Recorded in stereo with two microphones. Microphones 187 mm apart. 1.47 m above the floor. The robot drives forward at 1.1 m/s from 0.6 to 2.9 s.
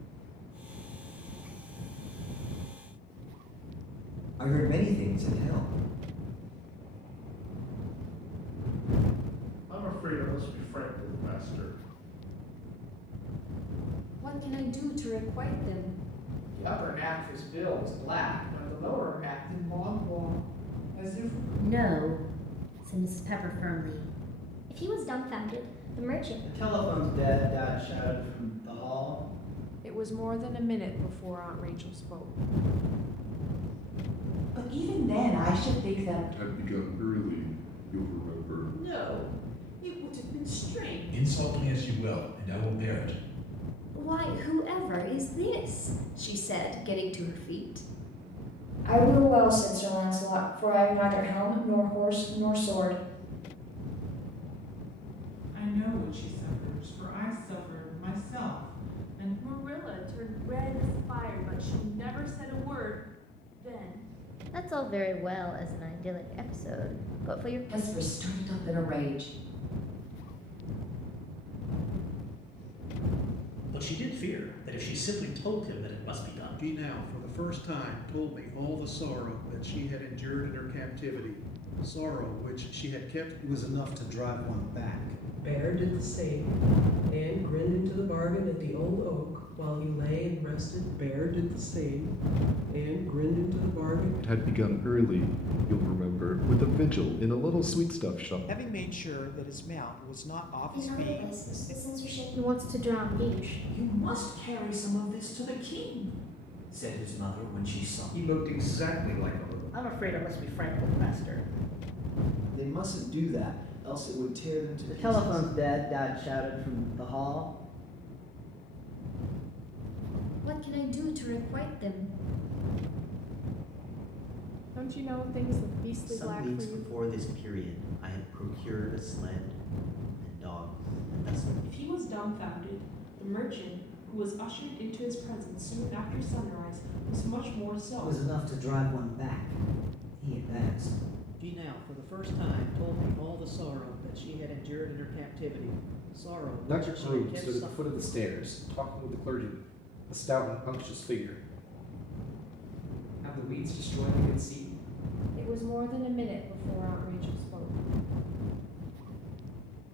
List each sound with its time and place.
4.4 s a man speaking: 25° left (ahead or behind), 2 m
9.7 s a man speaking: 25° left (ahead or behind), 3.5 m
14.2 s a woman speaking: 15° left (ahead or behind), 1.5 m
16.5 s a man speaking: 45° left (ahead or behind), 4 m
19.4 s a woman speaking: 40° left (ahead or behind), 4.5 m
21.6 s a woman speaking: 50° right (ahead or behind), 1.1 m
24.7 s a woman speaking: centre (ahead or behind), 0.8 m
26.4 s a man speaking: 30° left (ahead or behind), 4 m
29.8 s a woman speaking: centre (ahead or behind), 0.9 m
34.5 s a woman speaking: 5° right (ahead or behind), 3 m
36.3 s a man speaking: 65° left (ahead or behind), 2 m
38.7 s a woman speaking: 85° left, 3 m
41.1 s a man speaking: 65° left (ahead or behind), 3.5 m
44.0 s a woman speaking: 85° left, 1.1 m
48.9 s a woman speaking: 45° left (ahead or behind), 3 m
55.5 s a woman speaking: 75° left (ahead or behind), 3.5 m
59.4 s a woman speaking: 5° right (ahead or behind), 1.8 m
64.5 s a woman speaking: 5° left (ahead or behind), 0.5 m
67.7 s a woman speaking: 10° right (ahead or behind), 3.5 m
73.7 s a man speaking: 55° left (ahead or behind), 1.5 m
76.6 s a man speaking: 60° left (ahead or behind), 1.1 m
83.4 s a man speaking: 60° left (ahead or behind), 1.2 m
85.4 s a woman speaking: 70° left (ahead or behind), 3.5 m
90.9 s a woman speaking: 45° right (ahead or behind), 1.0 m
94.2 s a man speaking: 5° left (ahead or behind), 0.9 m
98.5 s a man speaking: 45° left (ahead or behind), 0.7 m
100.7 s a woman speaking: 55° left (ahead or behind), 4 m
102.4 s a woman speaking: 10° right (ahead or behind), 0.8 m
103.7 s a man speaking: 80° left, 2 m
108.1 s a man speaking: 55° left (ahead or behind), 2 m
109.7 s a man speaking: 15° left (ahead or behind), 1.6 m
112.5 s a man speaking: 25° right (ahead or behind), 2 m
114.9 s a man speaking: 5° left (ahead or behind), 0.9 m
120.4 s a woman speaking: 75° left (ahead or behind), 1.1 m
124.8 s a woman speaking: 15° right (ahead or behind), 0.7 m
126.1 s a man speaking: 5° right (ahead or behind), 1.8 m
131.6 s a woman speaking: 40° left (ahead or behind), 2 m
138.0 s a man speaking: 30° left (ahead or behind), 2 m
141.4 s a man speaking: 25° right (ahead or behind), 0.6 m
146.7 s a man speaking: 30° left (ahead or behind), 1.0 m
153.2 s a man speaking: 65° left (ahead or behind), 2.5 m
155.4 s a woman speaking: 30° right (ahead or behind), 0.7 m